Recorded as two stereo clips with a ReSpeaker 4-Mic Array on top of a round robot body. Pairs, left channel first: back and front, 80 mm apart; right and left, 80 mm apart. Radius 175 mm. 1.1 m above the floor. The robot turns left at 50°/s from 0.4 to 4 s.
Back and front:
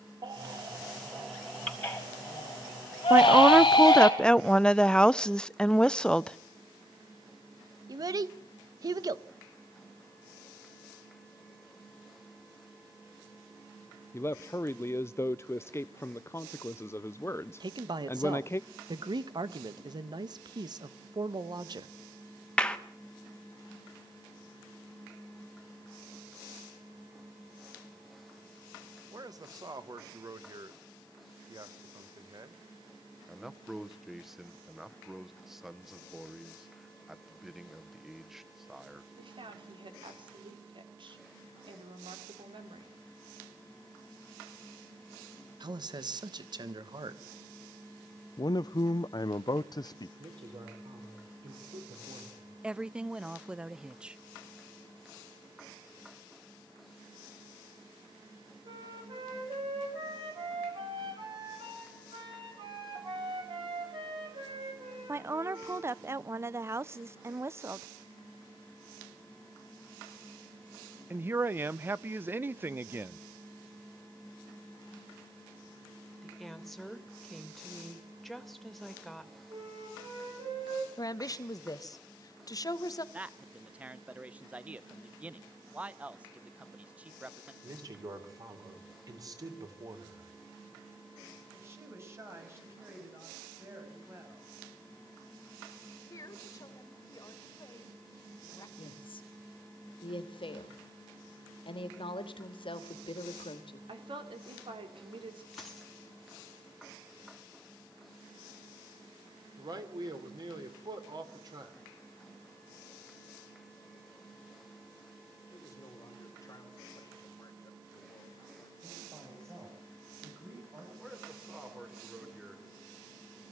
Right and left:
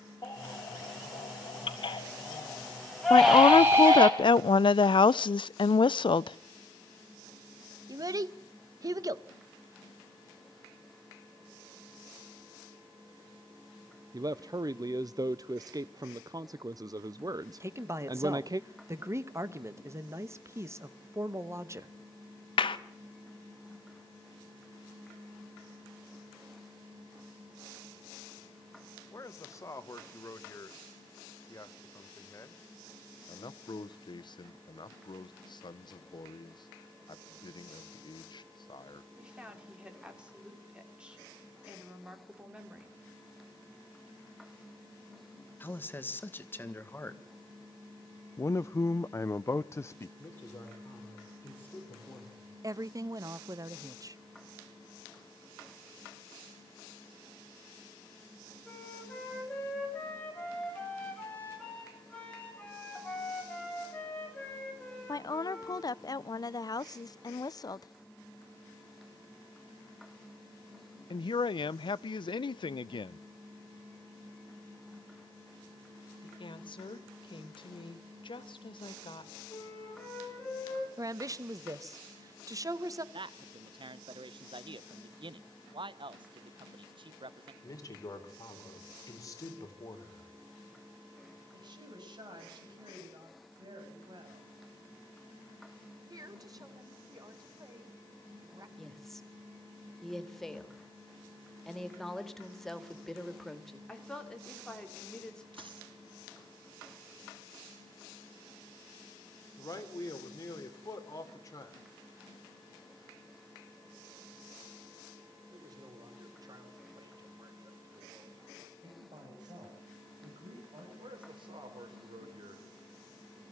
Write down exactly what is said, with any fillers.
My owner pulled up at one of the houses and whistled. You ready? Here we go. He left hurriedly as though to escape from the consequences of his words. Taken by itself, and when I came... the Greek argument is a nice piece of formal logic. Where is the sawhorse you rode here? He asked the Pumpkinhead. Enough rose, Jason, enough rose, sons of Boreas, at the bidding of the aged sire. We found he had absolute pitch and a remarkable memory. Alice has such a tender heart. One of whom I am about to speak. Everything went off without a hitch. My owner pulled up at one of the houses and whistled. And here I am, happy as anything again. The answer came to me just as I thought. Her ambition was this, to show herself. That had been the Terran Federation's idea from the beginning. Why else did the company's chief representative Mister York followed and stood before her. If she was shy, she carried it off very well. Here to show them that we aren't afraid. Yes, he had failed, and he acknowledged to himself with bitter reproaches. I felt as if I had committed. The right wheel was nearly a foot off the track. It was no longer triumphant like the marked up to the wall. Taken by itself, the Greek art. Where is the sawhorse you rode here?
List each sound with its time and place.
0.2 s a baby crying: 45° right, 4 m; by 4.1 s 135° left, 4 m
3.1 s a woman speaking: 55° right, 0.6 m; by 6.4 s 100° right, 0.6 m
7.9 s a child speaking: 40° left, 0.9 m
14.1 s a man speaking: 125° left, 0.6 m
17.6 s a man speaking: 30° left, 1.3 m
22.6 s a clap: 100° right, 1.2 m
29.1 s a man speaking: 40° right, 1.6 m
33.3 s a man speaking: 85° right, 1.3 m
39.2 s a woman speaking: 10° left, 4 m
45.6 s a man speaking: 25° right, 1.6 m
48.4 s a man speaking: 150° right, 0.6 m
50.2 s a woman speaking: 30° right, 5 m
52.6 s a woman speaking: 70° left, 0.6 m
58.6 s a flute: 20° right, 8 m
65.1 s a woman speaking: 55° right, 0.7 m
71.1 s a man speaking: 65° right, 0.5 m
76.2 s a woman speaking: 95° right, 2 m
79.5 s a flute: 30° right, 10 m
81.0 s a woman speaking: 135° left, 1.2 m
83.1 s a man speaking: 70° left, 0.8 m
87.6 s a woman speaking: 45° right, 3.5 m
91.5 s a woman speaking: 60° left, 7 m
96.1 s a woman speaking: 130° left, 4.5 m
98.8 s a woman speaking: straight behind, 2 m
103.9 s a woman speaking: 10° right, 4 m
105.5 s a dropped coin: 85° left, 5.5 m
109.6 s a man speaking: 40° right, 3 m
115.5 s a man speaking: 130° left, 3.5 m
118.8 s a man speaking: 55° left, 6.5 m
121.0 s a man speaking: 75° left, 5.5 m